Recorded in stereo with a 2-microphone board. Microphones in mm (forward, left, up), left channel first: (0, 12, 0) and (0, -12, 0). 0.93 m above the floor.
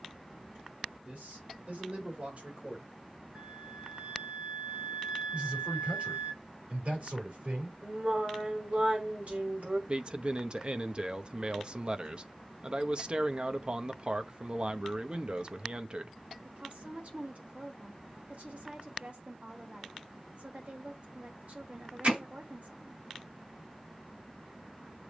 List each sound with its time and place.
1.1 s a man speaking: 85° right, 3 m; by 2.9 s 60° right (ahead or behind), 3 m
3.4 s a flute: 55° right (ahead or behind), 1.9 m
5.3 s a man speaking: 65° right (ahead or behind), 4.5 m
7.8 s singing: 80° right, 3 m
9.9 s a man speaking: 40° right (ahead or behind), 0.7 m
16.4 s a woman speaking: 65° right (ahead or behind), 1.7 m
22.0 s hammering: 60° right (ahead or behind), 2 m